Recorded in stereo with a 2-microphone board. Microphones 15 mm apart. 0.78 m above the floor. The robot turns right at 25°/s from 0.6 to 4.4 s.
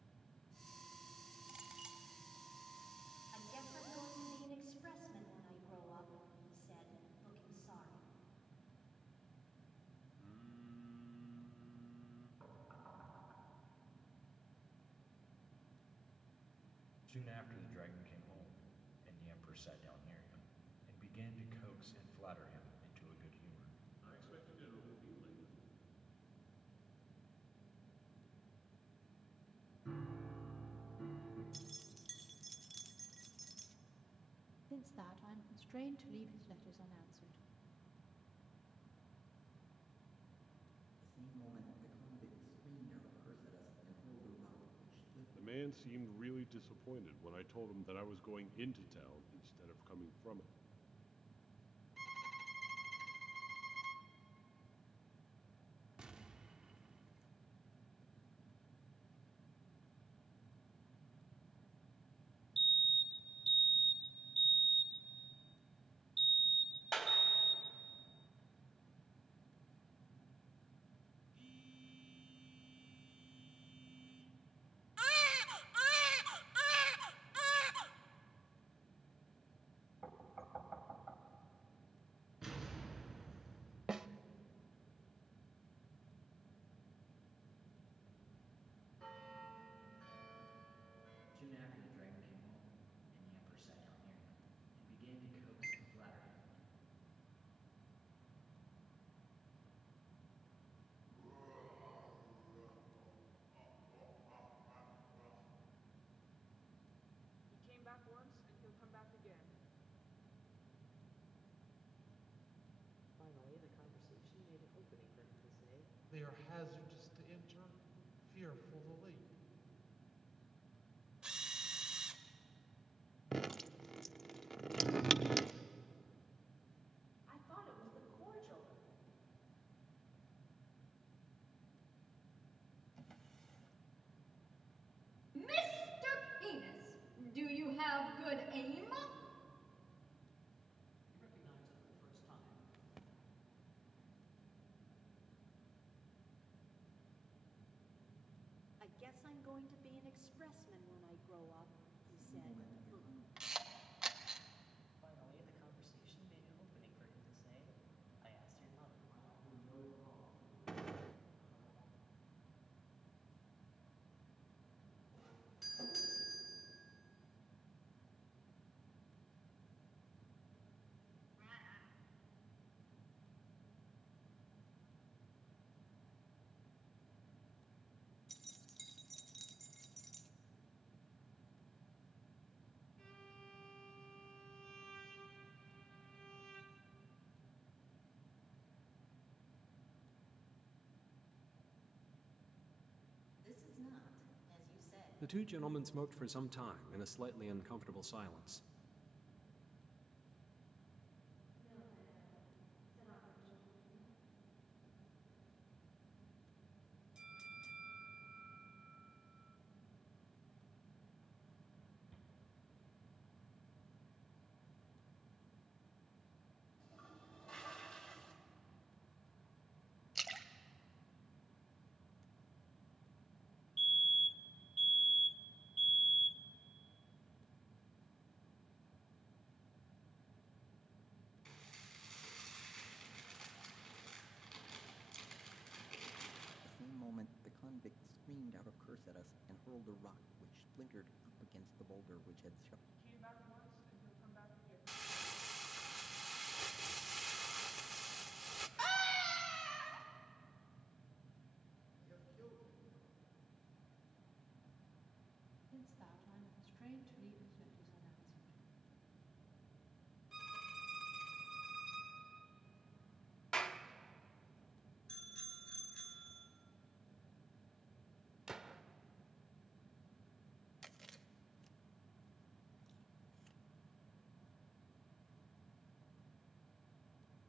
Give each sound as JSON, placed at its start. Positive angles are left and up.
{"t": 1.5, "sound": "a clink", "side_deg": -80, "distance_m": 3.0}
{"t": 3.3, "sound": "a woman speaking", "side_deg": 60, "distance_m": 5.0}
{"t": 10.2, "sound": "singing", "side_deg": 20, "distance_m": 1.6}
{"t": 12.4, "sound": "knocking", "side_deg": 20, "distance_m": 8.0}
{"t": 17.1, "sound": "a man speaking", "side_deg": 80, "distance_m": 3.0}
{"t": 24.0, "sound": "a man speaking", "side_deg": 65, "distance_m": 9.0}
{"t": 29.9, "sound": "a piano", "side_deg": 20, "distance_m": 4.5}
{"t": 31.5, "sound": "keys jangling", "side_deg": 15, "distance_m": 0.8}
{"t": 34.7, "sound": "a woman speaking", "side_deg": -5, "distance_m": 1.2}
{"t": 41.0, "sound": "a man speaking", "side_deg": -5, "distance_m": 8.5}
{"t": 45.4, "sound": "a man speaking", "side_deg": 35, "distance_m": 0.5}
{"t": 52.0, "sound": "a violin", "side_deg": -10, "distance_m": 1.0}
{"t": 56.0, "sound": "an explosion", "side_deg": -80, "distance_m": 1.1}
{"t": 62.6, "sound": "a fire alarm", "side_deg": 30, "distance_m": 2.0}
{"t": 66.9, "sound": "a clap", "side_deg": 40, "distance_m": 4.0}
{"t": 71.3, "sound": "a phone buzzing", "side_deg": -80, "distance_m": 2.5}
{"t": 75.0, "sound": "a baby crying", "side_deg": -75, "distance_m": 0.5}
{"t": 80.0, "sound": "knocking", "side_deg": 10, "distance_m": 3.0}
{"t": 82.4, "sound": "an explosion", "side_deg": -15, "distance_m": 5.5}
{"t": 83.9, "sound": "a snare drum", "side_deg": -50, "distance_m": 0.8}
{"t": 88.0, "sound": "a bell", "side_deg": 55, "distance_m": 6.0}
{"t": 91.3, "sound": "a man speaking", "side_deg": -15, "distance_m": 9.5}
{"t": 95.6, "sound": "a microwave", "side_deg": 35, "distance_m": 0.6}
{"t": 101.0, "sound": "laughter", "side_deg": -15, "distance_m": 9.5}
{"t": 107.5, "sound": "a woman speaking", "side_deg": 20, "distance_m": 1.7}
{"t": 113.2, "sound": "a man speaking", "side_deg": 15, "distance_m": 1.8}
{"t": 116.1, "sound": "a man speaking", "side_deg": 5, "distance_m": 2.5}
{"t": 121.2, "sound": "a drill", "side_deg": -55, "distance_m": 1.3}
{"t": 123.3, "sound": "dripping", "side_deg": 30, "distance_m": 0.5}
{"t": 127.3, "sound": "a woman speaking", "side_deg": 45, "distance_m": 4.5}
{"t": 133.0, "sound": "a drawer", "side_deg": 30, "distance_m": 1.3}
{"t": 135.3, "sound": "a shout", "side_deg": -20, "distance_m": 2.0}
{"t": 141.1, "sound": "a man speaking", "side_deg": 35, "distance_m": 7.5}
{"t": 142.7, "sound": "a crack", "side_deg": -5, "distance_m": 1.7}
{"t": 148.8, "sound": "a woman speaking", "side_deg": -65, "distance_m": 1.8}
{"t": 152.0, "sound": "a man speaking", "side_deg": 50, "distance_m": 9.0}
{"t": 153.4, "sound": "a camera shutter", "side_deg": -45, "distance_m": 1.4}
{"t": 155.0, "sound": "a man speaking", "side_deg": -35, "distance_m": 4.5}
{"t": 159.1, "sound": "a man speaking", "side_deg": 60, "distance_m": 8.0}
{"t": 160.7, "sound": "a gunshot", "side_deg": 30, "distance_m": 0.6}
{"t": 165.1, "sound": "a doorbell", "side_deg": 0, "distance_m": 6.5}
{"t": 171.4, "sound": "a cat meowing", "side_deg": -75, "distance_m": 2.5}
{"t": 178.3, "sound": "keys jangling", "side_deg": 20, "distance_m": 0.7}
{"t": 183.0, "sound": "a violin", "side_deg": 75, "distance_m": 3.0}
{"t": 193.4, "sound": "a woman speaking", "side_deg": -10, "distance_m": 5.0}
{"t": 195.2, "sound": "a man speaking", "side_deg": -15, "distance_m": 0.7}
{"t": 201.6, "sound": "a woman speaking", "side_deg": 80, "distance_m": 10.0}
{"t": 207.2, "sound": "a bell", "side_deg": -65, "distance_m": 1.1}
{"t": 212.1, "sound": "footsteps", "side_deg": 25, "distance_m": 6.5}
{"t": 216.8, "sound": "a toilet flushing", "side_deg": 75, "distance_m": 3.5}
{"t": 220.2, "sound": "a splash", "side_deg": 0, "distance_m": 1.3}
{"t": 223.8, "sound": "a fire alarm", "side_deg": 20, "distance_m": 1.3}
{"t": 231.4, "sound": "dishes clattering", "side_deg": 45, "distance_m": 4.5}
{"t": 236.6, "sound": "a man speaking", "side_deg": -10, "distance_m": 0.7}
{"t": 242.9, "sound": "a woman speaking", "side_deg": 60, "distance_m": 5.0}
{"t": 244.9, "sound": "crumpling", "side_deg": -5, "distance_m": 1.2}
{"t": 248.8, "sound": "a scream", "side_deg": 70, "distance_m": 4.5}
{"t": 252.0, "sound": "a man speaking", "side_deg": 40, "distance_m": 8.0}
{"t": 255.7, "sound": "a woman speaking", "side_deg": -5, "distance_m": 4.5}
{"t": 260.3, "sound": "a violin", "side_deg": -20, "distance_m": 4.0}
{"t": 263.5, "sound": "a clap", "side_deg": 55, "distance_m": 1.2}
{"t": 265.1, "sound": "a bicycle bell", "side_deg": 60, "distance_m": 4.0}
{"t": 268.5, "sound": "a gunshot", "side_deg": -35, "distance_m": 1.2}
{"t": 270.8, "sound": "chewing", "side_deg": 15, "distance_m": 0.7}